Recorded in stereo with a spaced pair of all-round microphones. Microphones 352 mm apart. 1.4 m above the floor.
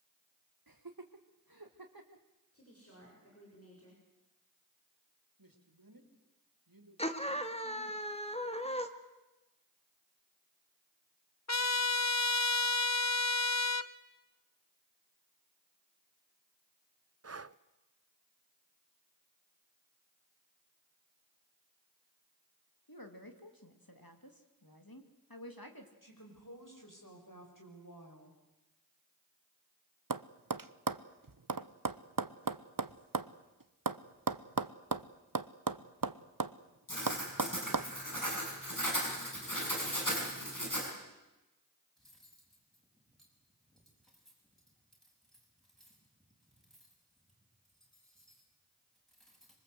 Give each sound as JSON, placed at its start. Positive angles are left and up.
{"t": 0.7, "sound": "laughter", "side_deg": -75, "distance_m": 1.3}
{"t": 2.5, "sound": "a woman speaking", "side_deg": 40, "distance_m": 7.0}
{"t": 5.4, "sound": "a man speaking", "side_deg": -70, "distance_m": 3.5}
{"t": 7.0, "sound": "a scream", "side_deg": 15, "distance_m": 2.0}
{"t": 11.5, "sound": "a trumpet", "side_deg": 50, "distance_m": 0.8}
{"t": 17.2, "sound": "breathing", "side_deg": -45, "distance_m": 0.6}
{"t": 22.9, "sound": "a woman speaking", "side_deg": 80, "distance_m": 3.0}
{"t": 26.0, "sound": "a woman speaking", "side_deg": 65, "distance_m": 6.0}
{"t": 30.1, "sound": "tapping", "side_deg": -65, "distance_m": 0.8}
{"t": 36.9, "sound": "writing", "side_deg": 65, "distance_m": 6.5}
{"t": 42.0, "sound": "cutlery clinking", "side_deg": 0, "distance_m": 6.5}